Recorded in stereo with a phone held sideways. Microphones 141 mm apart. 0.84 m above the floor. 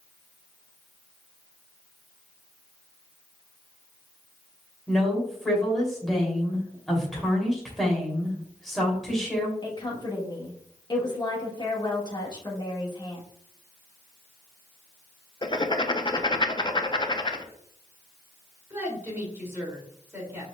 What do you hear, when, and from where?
4.9 s a woman speaking: centre (ahead or behind), 2.5 m
9.6 s a woman speaking: 30° left (ahead or behind), 1.7 m
15.4 s writing: 35° left (ahead or behind), 0.5 m
18.7 s a woman speaking: 20° right (ahead or behind), 2.5 m